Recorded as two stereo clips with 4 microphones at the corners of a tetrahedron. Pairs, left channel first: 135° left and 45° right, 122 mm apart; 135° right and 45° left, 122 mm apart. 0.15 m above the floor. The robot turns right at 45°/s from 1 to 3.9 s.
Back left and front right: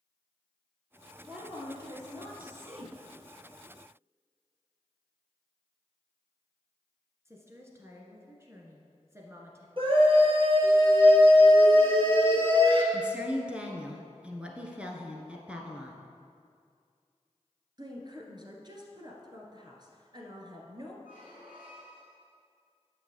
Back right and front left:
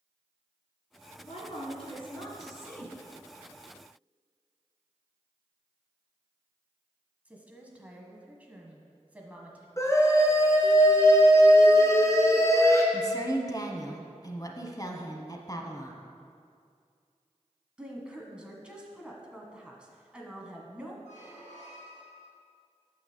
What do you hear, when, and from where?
1.3 s a woman speaking: 130° right, 2.5 m; by 3.1 s 50° right, 2.5 m
7.2 s a woman speaking: 15° right, 1.4 m
9.8 s a scream: 75° right, 2.5 m
12.9 s a woman speaking: 115° right, 1.2 m
17.8 s a woman speaking: 35° right, 1.6 m
21.1 s a squeak: 120° right, 3 m